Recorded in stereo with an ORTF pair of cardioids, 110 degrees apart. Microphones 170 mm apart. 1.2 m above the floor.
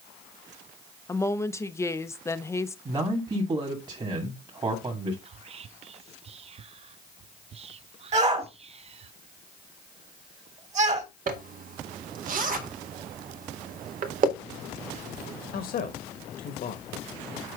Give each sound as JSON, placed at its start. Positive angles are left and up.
{"t": 1.1, "sound": "a woman speaking", "azimuth_deg": 15, "distance_m": 0.8}
{"t": 2.9, "sound": "a man speaking", "azimuth_deg": -25, "distance_m": 2.0}
{"t": 5.2, "sound": "whispering", "azimuth_deg": -35, "distance_m": 0.6}
{"t": 8.1, "sound": "a shout", "azimuth_deg": -40, "distance_m": 3.0}
{"t": 11.3, "sound": "a zipper", "azimuth_deg": -50, "distance_m": 1.6}
{"t": 15.5, "sound": "a man speaking", "azimuth_deg": 55, "distance_m": 1.4}